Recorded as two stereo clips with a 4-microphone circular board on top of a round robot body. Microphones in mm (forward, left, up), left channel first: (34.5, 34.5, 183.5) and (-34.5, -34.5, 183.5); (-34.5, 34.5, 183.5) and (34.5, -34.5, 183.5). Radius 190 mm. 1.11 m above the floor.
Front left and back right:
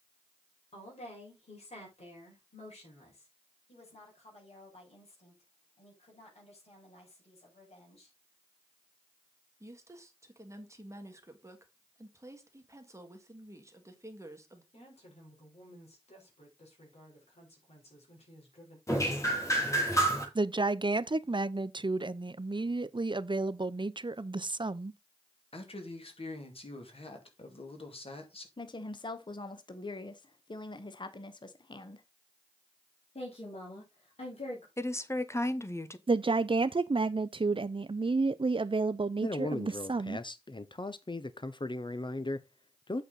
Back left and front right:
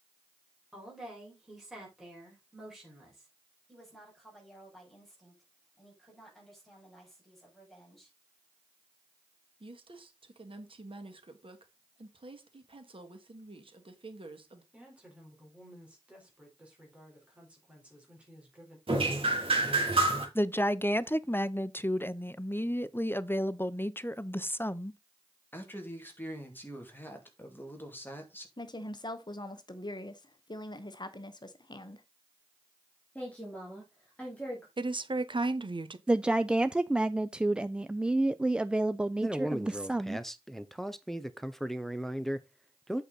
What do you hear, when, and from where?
0.7 s a woman speaking: 45° left, 5 m
3.7 s a woman speaking: 45° left, 6.5 m
9.6 s a woman speaking: 75° right, 2.0 m
14.7 s a woman speaking: 35° left, 4 m
18.9 s dripping: 15° right, 3 m
20.4 s a woman speaking: 160° right, 0.7 m
25.5 s a man speaking: 65° left, 2.5 m
28.6 s a woman speaking: 90° left, 0.7 m
33.1 s a woman speaking: 60° left, 3 m
34.8 s a woman speaking: 15° right, 1.1 m
36.1 s a woman speaking: 125° right, 0.5 m
39.2 s a man speaking: 50° left, 0.9 m